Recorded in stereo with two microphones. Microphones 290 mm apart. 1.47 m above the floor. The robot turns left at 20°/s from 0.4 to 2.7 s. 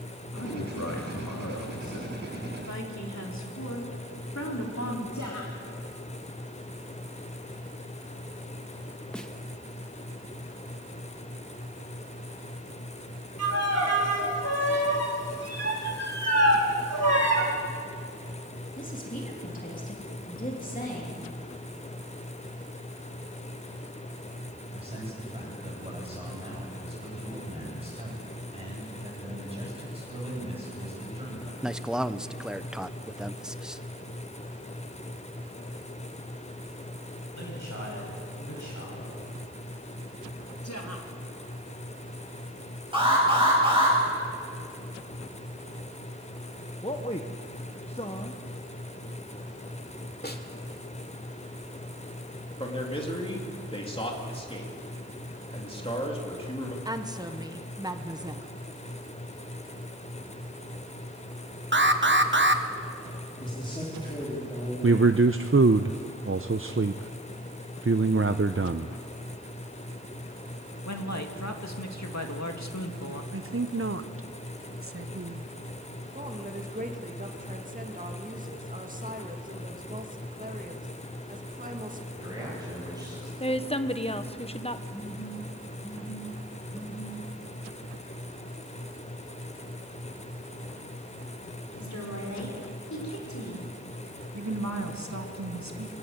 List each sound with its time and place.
0.3 s a man speaking: 115° left, 2.5 m; by 2.5 s 75° left, 2.5 m
2.7 s a woman speaking: 70° left (ahead or behind), 3.5 m
5.1 s a woman speaking: 85° left, 2.5 m
9.1 s a snare drum: 5° left (ahead or behind), 1.2 m
13.4 s a violin: 65° left (ahead or behind), 3.5 m
18.8 s a woman speaking: 30° left (ahead or behind), 3 m
24.7 s a man speaking: 20° right (ahead or behind), 9.5 m
31.6 s a man speaking: 5° right (ahead or behind), 0.8 m
37.4 s a man speaking: 80° left, 10 m
40.6 s a woman speaking: 60° left (ahead or behind), 1.9 m
42.9 s an alarm: 15° right (ahead or behind), 9 m
46.8 s a man speaking: 20° left (ahead or behind), 0.9 m
50.2 s a snare drum: 35° left (ahead or behind), 1.5 m
52.6 s a man speaking: 20° left (ahead or behind), 3 m
56.9 s a woman speaking: 15° right (ahead or behind), 1.1 m
61.7 s an alarm: 40° right (ahead or behind), 1.2 m
63.4 s a man speaking: 20° left (ahead or behind), 3.5 m
64.8 s a man speaking: 50° right (ahead or behind), 0.6 m
70.8 s a man speaking: 70° left (ahead or behind), 1.9 m
73.3 s a woman speaking: 50° right (ahead or behind), 0.8 m
76.2 s a woman speaking: 30° right (ahead or behind), 1.9 m
82.1 s a man speaking: 15° right (ahead or behind), 9.5 m
83.4 s a woman speaking: 20° left (ahead or behind), 1.0 m
84.9 s a phone buzzing: 35° left (ahead or behind), 8.5 m
91.8 s a woman speaking: 75° left (ahead or behind), 5.5 m
94.3 s a woman speaking: 75° right (ahead or behind), 2.5 m